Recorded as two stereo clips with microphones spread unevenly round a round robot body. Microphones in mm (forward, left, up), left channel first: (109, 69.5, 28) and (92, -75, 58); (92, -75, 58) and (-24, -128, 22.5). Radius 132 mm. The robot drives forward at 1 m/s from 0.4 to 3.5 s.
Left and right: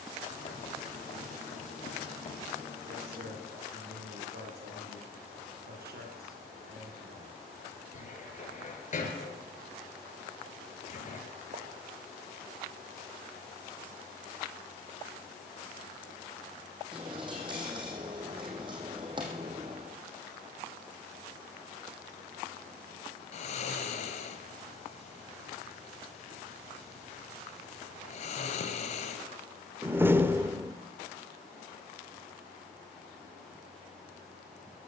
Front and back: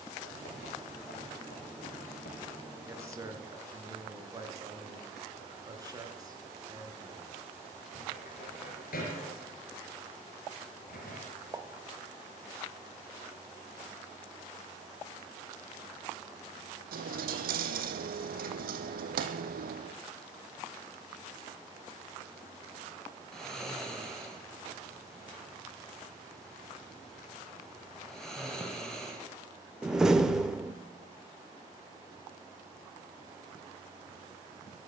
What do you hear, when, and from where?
0.2 s writing: 35° left, 8.5 m; by 2.6 s 45° left, 7 m
2.9 s a man speaking: 85° right, 4.5 m; by 7.4 s 95° right, 4.5 m
7.9 s a cupboard door: 50° left, 5 m
11.5 s a pop: 120° right, 1.1 m
16.9 s a dropped coin: 165° right, 1.2 m
23.3 s snoring: 120° left, 1.2 m
29.8 s a door slam: straight behind, 0.7 m